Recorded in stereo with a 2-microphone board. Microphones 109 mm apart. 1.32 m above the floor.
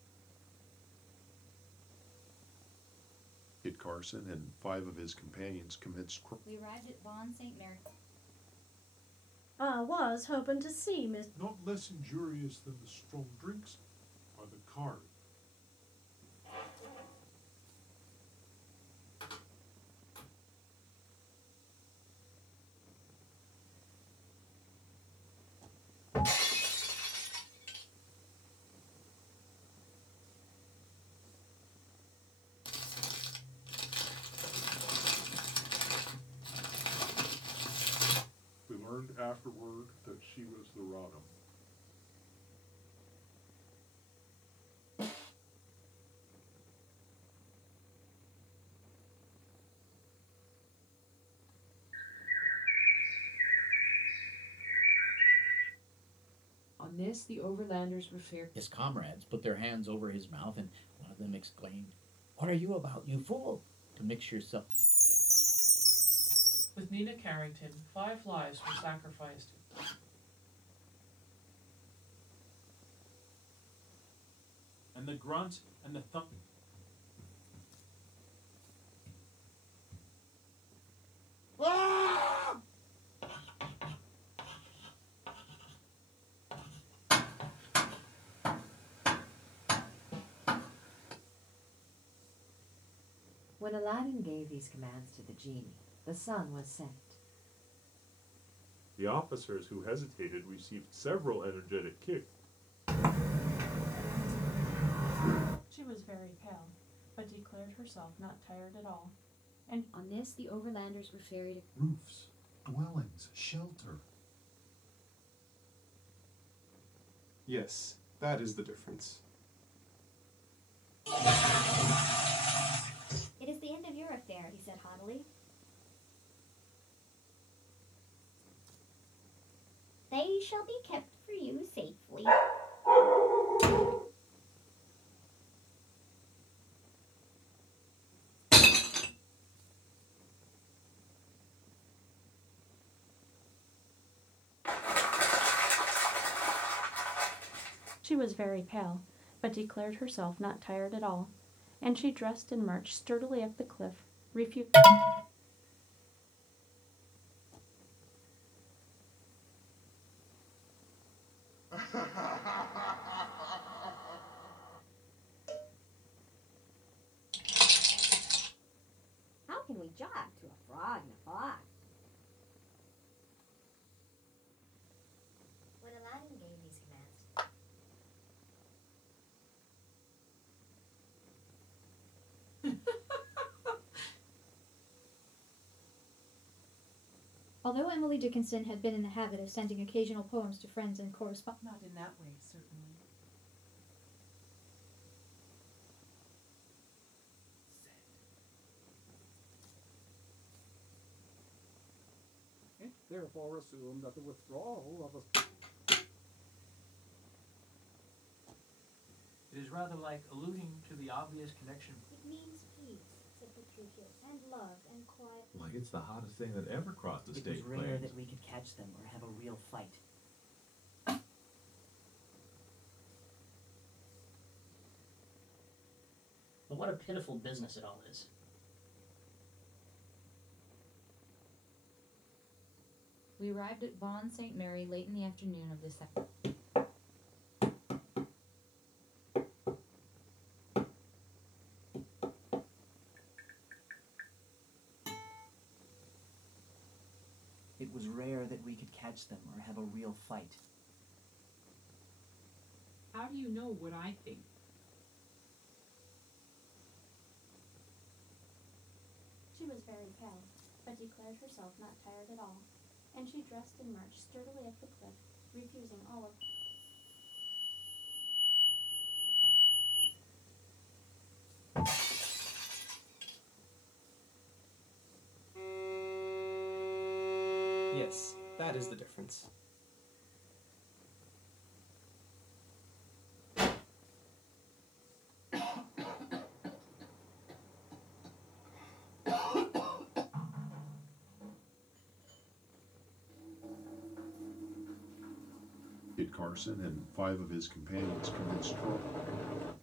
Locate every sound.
3.6 s a man speaking: centre (ahead or behind), 0.6 m
6.5 s a woman speaking: 80° left, 1.6 m
7.8 s a clink: 25° left (ahead or behind), 2.5 m
9.6 s a woman speaking: 25° left (ahead or behind), 1.0 m
11.3 s a man speaking: centre (ahead or behind), 1.3 m
16.4 s a squeak: 70° left (ahead or behind), 1.9 m
19.2 s a cupboard door: 50° left (ahead or behind), 1.5 m
26.1 s breaking glass: 20° left (ahead or behind), 2.5 m
32.6 s crumpling: 50° left (ahead or behind), 0.7 m
38.7 s a man speaking: 15° left (ahead or behind), 1.4 m
45.0 s a snare drum: 20° left (ahead or behind), 2.5 m
51.9 s a bird: 25° left (ahead or behind), 2.5 m
56.8 s a woman speaking: 70° left (ahead or behind), 1.7 m
58.5 s a man speaking: 65° right (ahead or behind), 0.6 m
64.7 s a chime: 30° right (ahead or behind), 0.5 m
66.8 s a woman speaking: 30° left (ahead or behind), 2.5 m
68.6 s a zipper: 55° left (ahead or behind), 1.2 m
75.0 s a man speaking: 55° left (ahead or behind), 1.4 m
76.3 s footsteps: 25° left (ahead or behind), 2 m; by 80.1 s 15° left (ahead or behind), 1.4 m
81.6 s a scream: 70° left (ahead or behind), 1.2 m
83.2 s writing: 80° left, 0.9 m
87.1 s tapping: 10° left (ahead or behind), 1.3 m
90.1 s a snare drum: 65° left (ahead or behind), 1.8 m
93.6 s a woman speaking: 15° right (ahead or behind), 0.8 m
99.0 s a man speaking: 35° right (ahead or behind), 0.6 m
102.9 s a sliding door: 25° right (ahead or behind), 1.0 m
105.7 s a woman speaking: 40° left (ahead or behind), 2.5 m
109.9 s a woman speaking: 55° left (ahead or behind), 1.1 m
111.8 s a man speaking: 40° left (ahead or behind), 2 m
117.5 s a man speaking: 30° right (ahead or behind), 1.3 m
121.1 s a toilet flushing: 55° left (ahead or behind), 0.9 m
123.4 s a woman speaking: 65° left (ahead or behind), 0.9 m
130.1 s a woman speaking: 85° left, 1.1 m
132.2 s a dog barking: 30° left (ahead or behind), 2.5 m
133.6 s a door slam: 60° left (ahead or behind), 1.4 m
138.5 s breaking glass: 5° left (ahead or behind), 1.0 m
144.7 s crushing: 15° left (ahead or behind), 0.9 m
148.0 s a woman speaking: 10° right (ahead or behind), 0.6 m
154.7 s an alarm: 15° right (ahead or behind), 1.0 m
161.7 s laughter: 35° left (ahead or behind), 0.7 m
165.5 s a cowbell: 30° left (ahead or behind), 0.6 m
167.3 s a pop: 40° right (ahead or behind), 1.0 m
169.5 s a woman speaking: 10° left (ahead or behind), 0.6 m
175.8 s a woman speaking: 25° left (ahead or behind), 2.5 m
177.4 s a clap: 45° left (ahead or behind), 0.6 m
182.6 s a giggle: 35° left (ahead or behind), 2.5 m
187.6 s a woman speaking: 60° left (ahead or behind), 0.9 m
191.6 s a woman speaking: 25° right (ahead or behind), 1.6 m
197.7 s whispering: 40° left (ahead or behind), 1.6 m
202.8 s a man speaking: 25° right (ahead or behind), 1.8 m
205.3 s a camera shutter: 55° left (ahead or behind), 0.5 m
209.5 s a man speaking: 10° left (ahead or behind), 2 m
212.1 s a woman speaking: 80° left, 1.6 m
215.5 s a man speaking: 40° left (ahead or behind), 1.3 m
217.3 s a man speaking: 20° left (ahead or behind), 1.4 m
221.1 s a splash: 20° left (ahead or behind), 2 m
226.7 s a man speaking: 25° left (ahead or behind), 1.8 m
233.4 s a woman speaking: 40° left (ahead or behind), 1.0 m
236.2 s knocking: 70° left (ahead or behind), 0.7 m
243.2 s tapping: 5° left (ahead or behind), 1.0 m
245.1 s a guitar: 30° right (ahead or behind), 1.5 m
247.8 s a man speaking: 35° right (ahead or behind), 0.7 m
253.1 s a woman speaking: 25° right (ahead or behind), 2 m
259.5 s a woman speaking: 35° left (ahead or behind), 2.5 m
266.4 s an explosion: 10° right (ahead or behind), 1.8 m
271.8 s breaking glass: 25° left (ahead or behind), 2 m
275.6 s a violin: 25° left (ahead or behind), 2.5 m
277.9 s a man speaking: 65° left (ahead or behind), 0.8 m
283.6 s a whoosh: 10° right (ahead or behind), 1.3 m
285.5 s a cough: 5° right (ahead or behind), 0.8 m
290.3 s a running tap: 30° right (ahead or behind), 1.4 m
296.2 s a man speaking: 30° right (ahead or behind), 1.9 m
298.0 s boiling: 20° left (ahead or behind), 1.3 m